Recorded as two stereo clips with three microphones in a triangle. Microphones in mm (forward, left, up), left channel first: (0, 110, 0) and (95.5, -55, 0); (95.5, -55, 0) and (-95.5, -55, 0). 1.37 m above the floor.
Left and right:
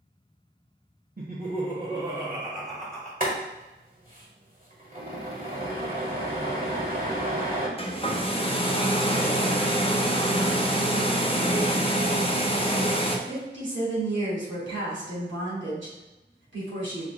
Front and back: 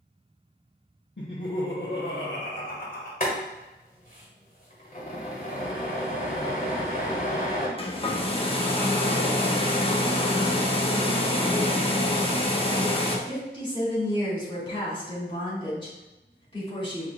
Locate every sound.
1.2 s laughter: 15° right, 0.9 m; by 3.1 s 35° left, 1.5 m
3.2 s boiling: 30° right, 1.6 m
7.8 s a hair dryer: 60° left, 0.6 m
13.3 s a woman speaking: 65° right, 2 m